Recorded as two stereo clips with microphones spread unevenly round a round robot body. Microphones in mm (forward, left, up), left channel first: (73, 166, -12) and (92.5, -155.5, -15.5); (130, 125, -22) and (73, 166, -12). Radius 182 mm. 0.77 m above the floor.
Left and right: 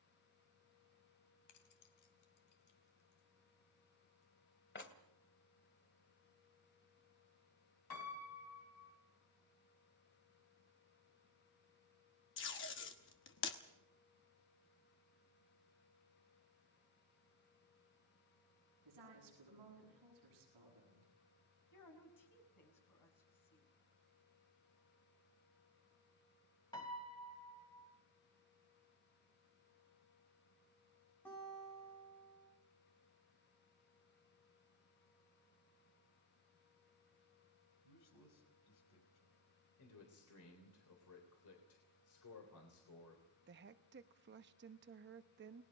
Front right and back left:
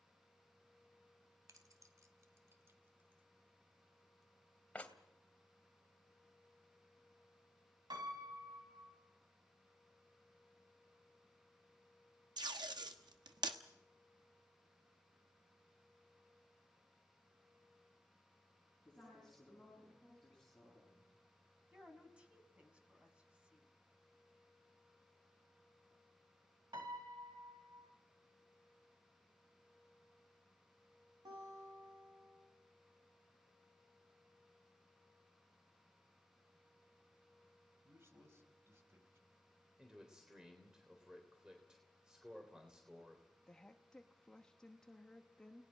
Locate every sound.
1.5 s keys jangling: 110° left, 3 m; by 4.9 s 35° left, 2.5 m
7.9 s a piano: 135° left, 4.5 m
12.4 s tape being pulled: 145° left, 1.1 m
18.9 s a woman speaking: 125° right, 7.5 m
21.7 s a woman speaking: 70° left, 6.5 m
26.7 s a piano: 170° left, 1.5 m
31.2 s a guitar: straight behind, 7 m
37.8 s a man speaking: 90° left, 5.5 m
39.8 s a man speaking: 65° left, 3.5 m
43.5 s a woman speaking: 100° right, 0.8 m